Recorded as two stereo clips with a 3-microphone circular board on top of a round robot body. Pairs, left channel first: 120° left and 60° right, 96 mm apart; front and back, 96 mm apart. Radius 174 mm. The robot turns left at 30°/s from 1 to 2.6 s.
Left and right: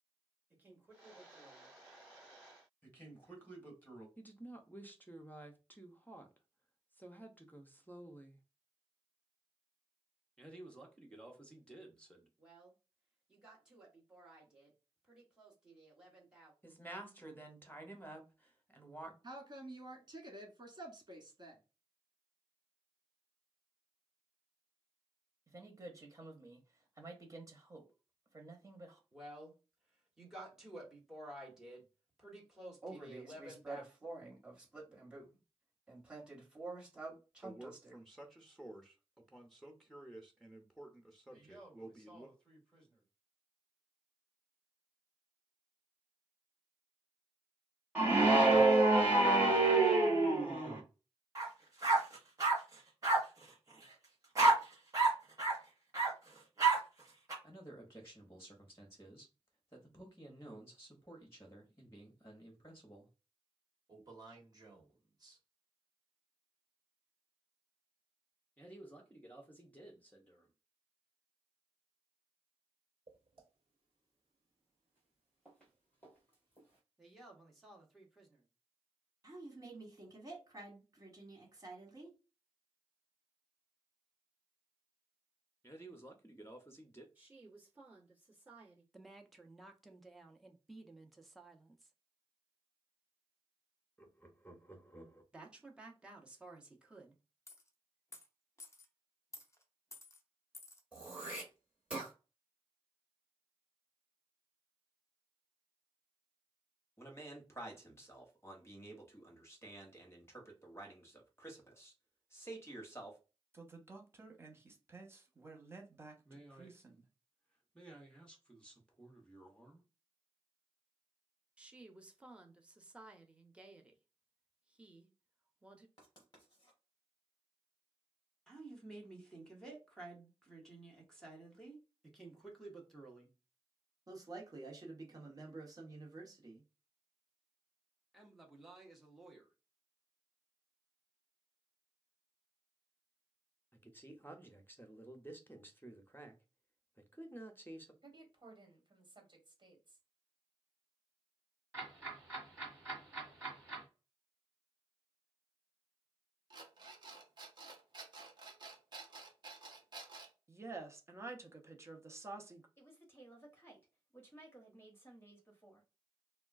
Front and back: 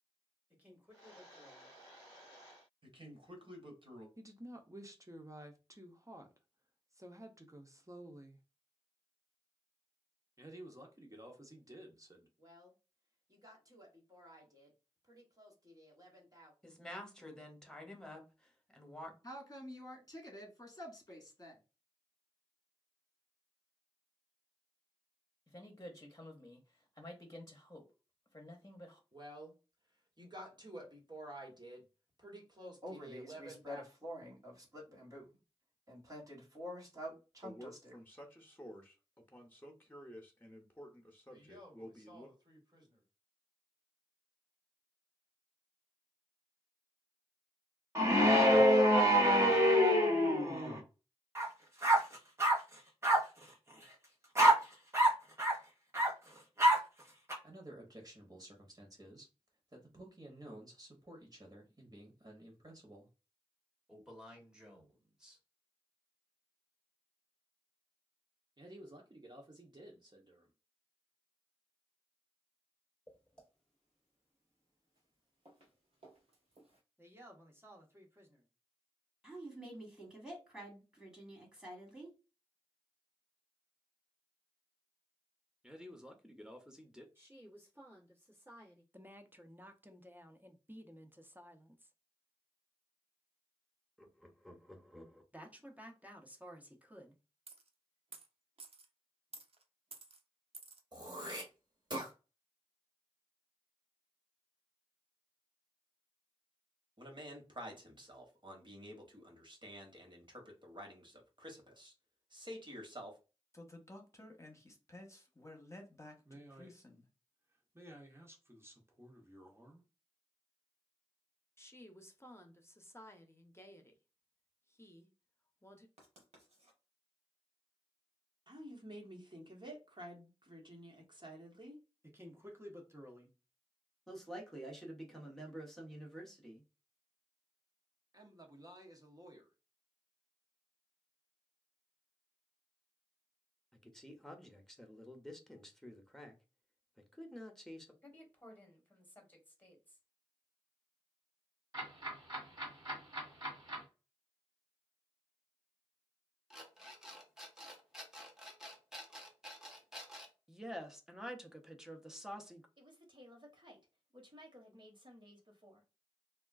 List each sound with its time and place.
0.5 s a man speaking: 120° right, 1.7 m; by 1.8 s 140° right, 1.7 m
2.8 s a man speaking: 175° right, 1.6 m
4.2 s a woman speaking: 175° left, 0.8 m
10.4 s a man speaking: 165° right, 1.0 m
12.4 s a woman speaking: 140° right, 1.6 m
16.6 s a woman speaking: 75° left, 1.1 m
19.2 s a woman speaking: 45° right, 1.4 m
25.5 s a man speaking: 35° right, 1.0 m
29.1 s a woman speaking: 145° right, 1.5 m
32.8 s a man speaking: 135° right, 1.9 m
37.4 s a man speaking: 40° left, 0.8 m
41.3 s a man speaking: 160° right, 1.7 m
48.0 s a scream: 125° right, 1.9 m
51.4 s a dog barking: 115° right, 0.9 m
57.4 s a man speaking: 165° left, 1.1 m
63.9 s a man speaking: 100° right, 1.4 m
68.6 s a man speaking: 175° right, 0.9 m
73.1 s footsteps: 80° right, 1.2 m; by 76.8 s straight behind, 1.4 m
77.0 s a man speaking: 150° right, 1.2 m
79.2 s a woman speaking: 100° right, 1.8 m
85.6 s a man speaking: 100° left, 0.7 m
87.2 s a woman speaking: 125° right, 1.6 m
88.9 s a woman speaking: 150° right, 0.7 m
94.0 s laughter: 90° left, 0.9 m
95.3 s a woman speaking: 125° right, 1.0 m
97.5 s a dropped coin: straight behind, 0.6 m
100.9 s throat clearing: 140° right, 1.4 m
107.0 s a man speaking: 175° left, 1.3 m
113.5 s a man speaking: 20° right, 1.1 m
116.2 s a man speaking: 175° right, 1.0 m
121.6 s a woman speaking: 5° left, 0.8 m
126.0 s writing: 170° left, 0.5 m
128.5 s a woman speaking: 155° right, 1.3 m
132.0 s a man speaking: 155° right, 1.0 m
134.1 s a man speaking: 85° right, 1.1 m
138.1 s a man speaking: 150° right, 1.1 m
143.7 s a man speaking: 80° left, 0.8 m
148.0 s a woman speaking: 70° right, 1.6 m
151.7 s ticking: 135° right, 1.6 m
156.5 s an alarm clock: 95° right, 1.0 m
160.5 s a woman speaking: 100° right, 0.8 m
162.8 s a woman speaking: straight behind, 1.3 m